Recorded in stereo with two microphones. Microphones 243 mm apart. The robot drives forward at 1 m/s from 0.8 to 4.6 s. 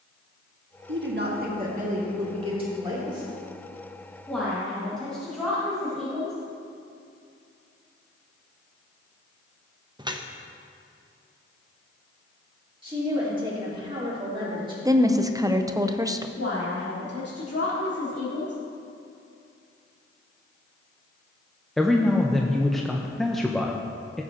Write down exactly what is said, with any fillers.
You do not think that many will begin to play the song? Why, people tend to drop Missus Eagles. She knew it had taken a powerful leverage. Then Missus Cutter told her story. Why, people tend to drop Missus Eagles. Every now and then he would stop a passerby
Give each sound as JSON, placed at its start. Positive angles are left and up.
{"t": 0.9, "sound": "a woman speaking", "side_deg": -55, "distance_m": 1.3}
{"t": 4.3, "sound": "a woman speaking", "side_deg": 5, "distance_m": 1.5}
{"t": 10.0, "sound": "dripping", "side_deg": -20, "distance_m": 0.6}
{"t": 12.8, "sound": "a woman speaking", "side_deg": -20, "distance_m": 3.5}
{"t": 14.8, "sound": "a woman speaking", "side_deg": -15, "distance_m": 0.6}
{"t": 16.4, "sound": "a woman speaking", "side_deg": 75, "distance_m": 3.5}
{"t": 21.8, "sound": "a man speaking", "side_deg": 0, "distance_m": 0.6}